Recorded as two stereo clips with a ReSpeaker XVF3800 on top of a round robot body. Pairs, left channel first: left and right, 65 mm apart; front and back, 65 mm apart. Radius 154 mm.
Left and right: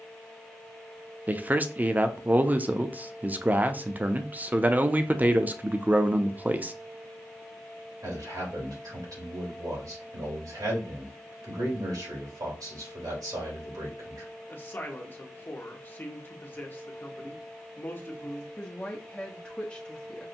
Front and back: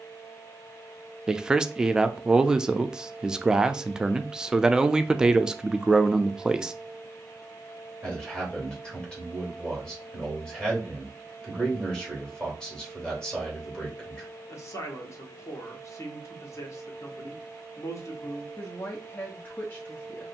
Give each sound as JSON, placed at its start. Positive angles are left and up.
{"t": 1.3, "sound": "a man speaking", "azimuth_deg": -110, "distance_m": 0.6}
{"t": 8.0, "sound": "a man speaking", "azimuth_deg": -80, "distance_m": 2.5}
{"t": 14.5, "sound": "a man speaking", "azimuth_deg": 35, "distance_m": 1.2}
{"t": 18.6, "sound": "a woman speaking", "azimuth_deg": 30, "distance_m": 1.0}